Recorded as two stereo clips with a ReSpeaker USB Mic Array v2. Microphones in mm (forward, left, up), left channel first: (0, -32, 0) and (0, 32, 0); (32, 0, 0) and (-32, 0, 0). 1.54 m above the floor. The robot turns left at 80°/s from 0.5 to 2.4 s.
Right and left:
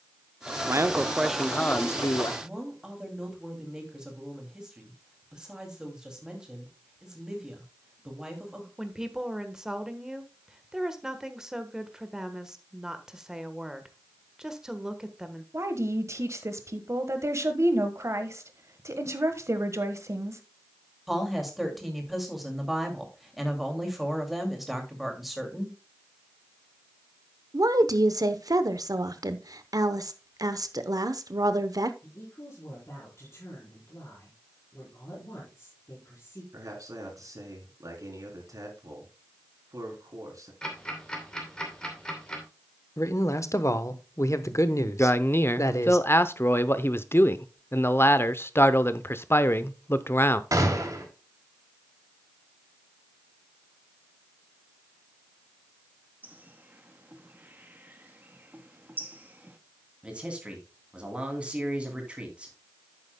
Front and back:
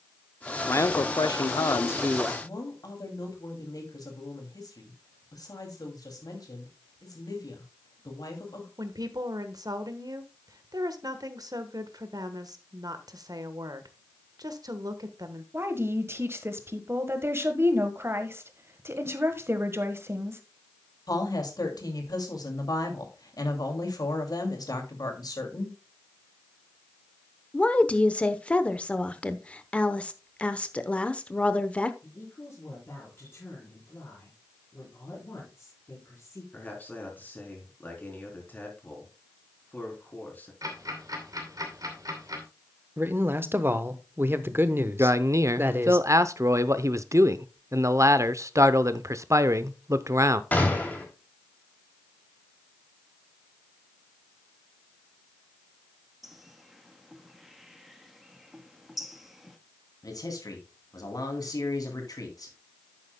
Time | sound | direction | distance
0.7 | a man speaking | 55° left | 0.6 m
2.4 | a woman speaking | 10° left | 2.5 m
8.8 | a woman speaking | 170° left | 1.2 m
15.5 | a woman speaking | 130° left | 1.4 m
21.1 | a woman speaking | straight ahead | 2.5 m
27.5 | a woman speaking | 70° left | 0.8 m
32.0 | a woman speaking | 50° right | 4 m
36.5 | a man speaking | 65° left | 3.5 m
40.6 | ticking | 165° right | 2.5 m
43.0 | a man speaking | 125° right | 0.9 m
45.0 | a man speaking | 140° right | 0.6 m
50.5 | a gunshot | 65° left | 3 m
56.2 | a bird | 100° left | 1.0 m
60.0 | a man speaking | 20° left | 3 m